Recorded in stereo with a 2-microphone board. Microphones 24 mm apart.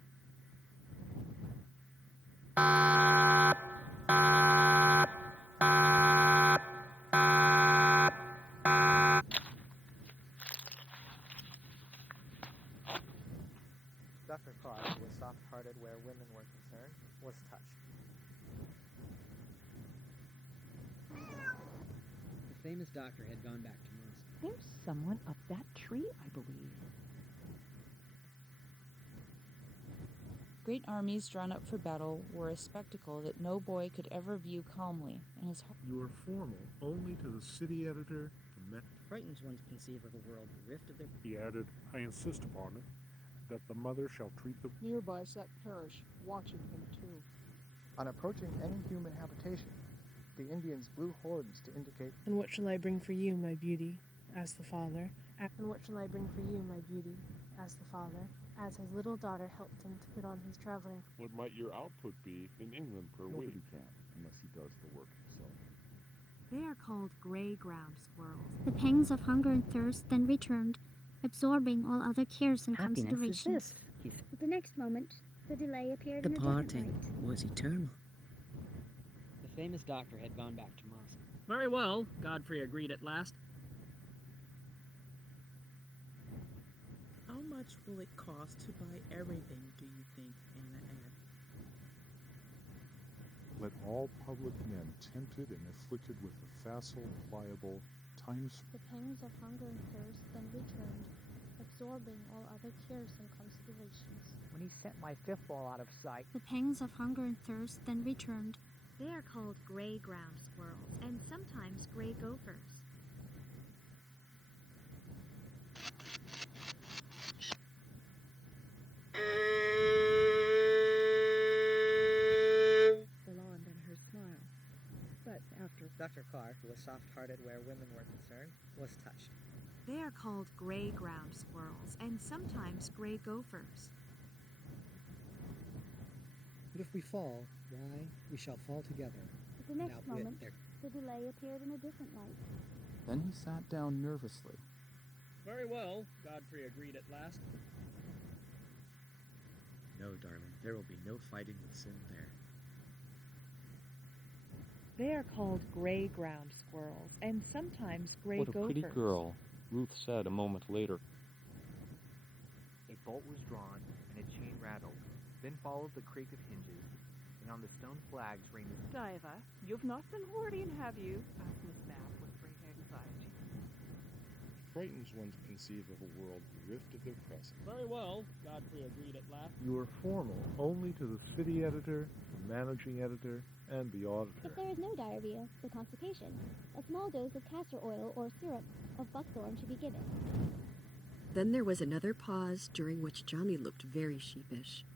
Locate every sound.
2.6 s a siren: 75° right (ahead or behind); by 9.2 s 65° right (ahead or behind)
9.3 s a zipper: 55° left (ahead or behind)
14.3 s a man speaking: 20° left (ahead or behind)
21.1 s a cat meowing: 35° right (ahead or behind)
22.5 s a man speaking: 35° left (ahead or behind)
24.4 s a woman speaking: 40° right (ahead or behind)
30.6 s a woman speaking: 20° right (ahead or behind)
35.8 s a man speaking: 20° right (ahead or behind)
38.9 s a man speaking: 15° right (ahead or behind)
41.2 s a man speaking: centre (ahead or behind)
44.8 s a woman speaking: 40° right (ahead or behind)
48.0 s a man speaking: 40° left (ahead or behind)
52.3 s a woman speaking: 5° left (ahead or behind)
55.6 s a woman speaking: 20° right (ahead or behind)
61.2 s a man speaking: 60° right (ahead or behind)
63.3 s a man speaking: 75° right (ahead or behind)
66.5 s a woman speaking: 5° right (ahead or behind)
68.7 s a woman speaking: 20° left (ahead or behind)
72.7 s a man speaking: 65° right (ahead or behind)
74.3 s a woman speaking: 55° left (ahead or behind)
76.2 s a woman speaking: 5° right (ahead or behind)
79.4 s a man speaking: 55° right (ahead or behind)
81.5 s a man speaking: 5° left (ahead or behind)
87.3 s a woman speaking: 20° left (ahead or behind)
93.6 s a man speaking: centre (ahead or behind)
98.7 s a woman speaking: 35° left (ahead or behind)
104.5 s a man speaking: 45° right (ahead or behind)
106.3 s a woman speaking: 15° left (ahead or behind)
109.0 s a woman speaking: 40° left (ahead or behind)
115.8 s a camera shutter: 30° left (ahead or behind)
119.1 s a violin: 20° right (ahead or behind)
123.3 s a woman speaking: 60° left (ahead or behind)
126.0 s a man speaking: 15° left (ahead or behind)
129.9 s a woman speaking: 20° left (ahead or behind)
136.7 s a man speaking: 10° left (ahead or behind)
139.6 s a woman speaking: 50° right (ahead or behind)
143.1 s a man speaking: centre (ahead or behind)
145.4 s a man speaking: 10° left (ahead or behind)
149.9 s a man speaking: 30° left (ahead or behind)
155.0 s a woman speaking: 50° right (ahead or behind)
158.4 s a man speaking: 45° left (ahead or behind)
162.9 s a man speaking: 60° right (ahead or behind)
168.9 s a woman speaking: 55° right (ahead or behind)
174.5 s a man speaking: 20° right (ahead or behind)
177.7 s a man speaking: centre (ahead or behind)
179.6 s a man speaking: 75° right (ahead or behind)
184.4 s a woman speaking: 35° right (ahead or behind)
191.3 s a woman speaking: centre (ahead or behind)